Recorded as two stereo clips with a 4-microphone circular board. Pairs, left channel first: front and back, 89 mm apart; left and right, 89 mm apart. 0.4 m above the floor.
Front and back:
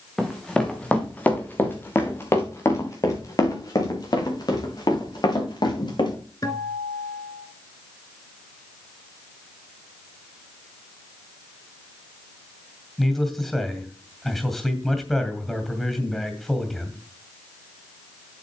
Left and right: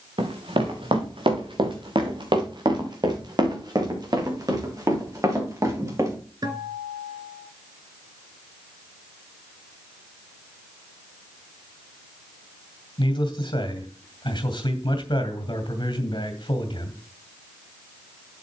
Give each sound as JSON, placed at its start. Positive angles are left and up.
{"t": 0.2, "sound": "running footsteps", "azimuth_deg": -90, "distance_m": 2.5}
{"t": 6.4, "sound": "a guitar", "azimuth_deg": -50, "distance_m": 2.0}
{"t": 13.0, "sound": "a man speaking", "azimuth_deg": 85, "distance_m": 2.5}